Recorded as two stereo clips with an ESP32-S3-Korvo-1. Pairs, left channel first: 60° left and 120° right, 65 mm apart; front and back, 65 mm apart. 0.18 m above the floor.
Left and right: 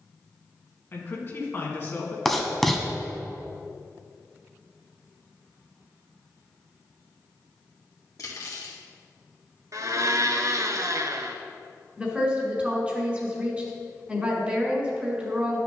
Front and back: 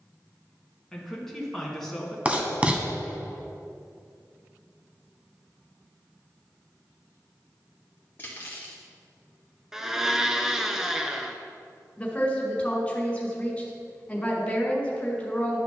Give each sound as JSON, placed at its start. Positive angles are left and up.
{"t": 0.9, "sound": "a man speaking", "azimuth_deg": 80, "distance_m": 1.7}
{"t": 2.2, "sound": "writing", "azimuth_deg": 140, "distance_m": 1.0}
{"t": 8.2, "sound": "cutlery clinking", "azimuth_deg": 55, "distance_m": 1.8}
{"t": 9.7, "sound": "a blender", "azimuth_deg": -95, "distance_m": 0.6}
{"t": 12.0, "sound": "a woman speaking", "azimuth_deg": -60, "distance_m": 2.0}